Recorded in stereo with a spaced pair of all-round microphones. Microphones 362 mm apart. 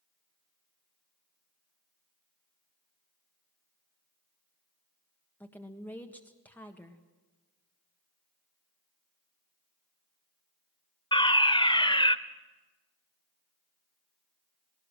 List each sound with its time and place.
5.4 s a woman speaking: 5° left (ahead or behind), 1.6 m
11.1 s a fire alarm: 15° left (ahead or behind), 1.0 m